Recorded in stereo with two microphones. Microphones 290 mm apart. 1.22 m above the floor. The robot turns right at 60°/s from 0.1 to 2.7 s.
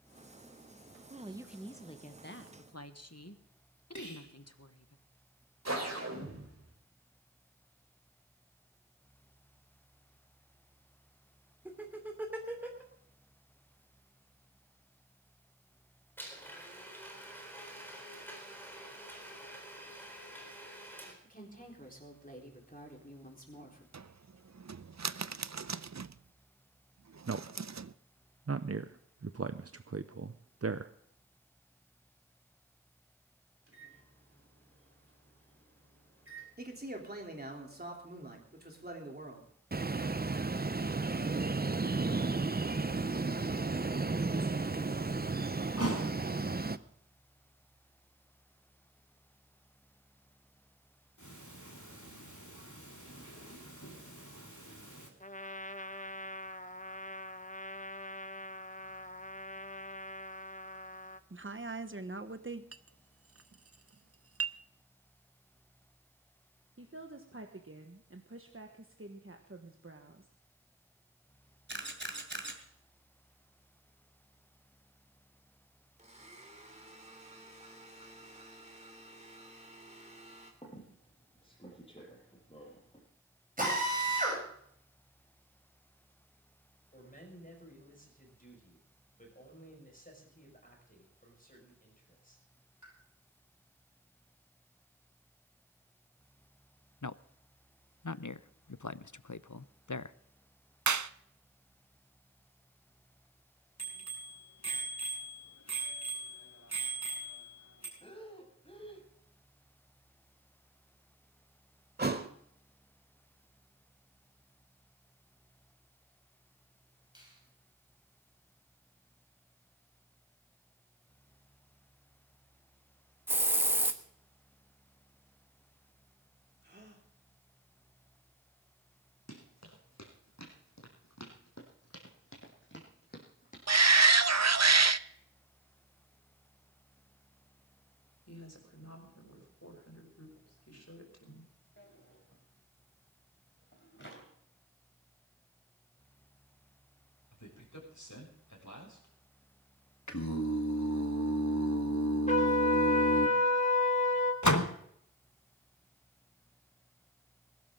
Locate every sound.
1.1 s a woman speaking: 30° right, 1.3 m; by 5.0 s 65° left, 1.3 m
4.0 s whispering: 80° left, 3 m
5.7 s a whoosh: 60° right (ahead or behind), 3 m
11.7 s laughter: 5° right (ahead or behind), 3 m
16.2 s a blender: 5° left (ahead or behind), 4 m
21.2 s a woman speaking: 30° left (ahead or behind), 4 m
23.9 s a cupboard door: 65° right (ahead or behind), 0.5 m
27.3 s a man speaking: 55° right (ahead or behind), 0.6 m
33.7 s a microwave: 50° right (ahead or behind), 4 m
36.6 s a man speaking: 35° right (ahead or behind), 3.5 m
39.7 s a bird: 35° right (ahead or behind), 0.6 m
45.8 s a thud: 55° left (ahead or behind), 3.5 m
51.2 s ticking: 85° left, 3 m
55.2 s a trumpet: 25° left (ahead or behind), 0.6 m
61.3 s a woman speaking: 45° right (ahead or behind), 0.9 m
62.7 s a clink: 55° right (ahead or behind), 0.6 m
66.8 s a woman speaking: 45° right (ahead or behind), 1.3 m
71.7 s a camera shutter: 40° right (ahead or behind), 2.5 m
76.0 s a blender: 25° right (ahead or behind), 3 m
80.6 s a squeak: 20° left (ahead or behind), 5.5 m
83.6 s a drill: 30° right (ahead or behind), 8.5 m
86.9 s a man speaking: 30° left (ahead or behind), 5.5 m
92.8 s a pop: 80° right, 5 m
97.0 s a man speaking: 85° left, 0.6 m
100.9 s a clap: 75° right (ahead or behind), 0.5 m
103.8 s a bicycle bell: 60° left (ahead or behind), 6.5 m
108.0 s breathing: 20° left (ahead or behind), 2.5 m
112.0 s a thud: 35° right (ahead or behind), 1.1 m
117.2 s a finger snap: 15° right (ahead or behind), 6 m
123.3 s a hiss: 10° right (ahead or behind), 1.2 m
126.6 s a gasp: 35° right (ahead or behind), 3 m
129.3 s running footsteps: 60° left (ahead or behind), 4.5 m; by 133.6 s 25° left (ahead or behind), 4 m
133.7 s a shout: 65° right (ahead or behind), 0.7 m
138.3 s a woman speaking: 60° left (ahead or behind), 5.5 m
141.8 s a drawer: 40° left (ahead or behind), 3 m
147.3 s a man speaking: 75° left (ahead or behind), 6.5 m
150.1 s singing: 75° left (ahead or behind), 1.8 m
152.3 s a trumpet: 25° left (ahead or behind), 3 m
154.4 s a door slam: 75° left (ahead or behind), 1.2 m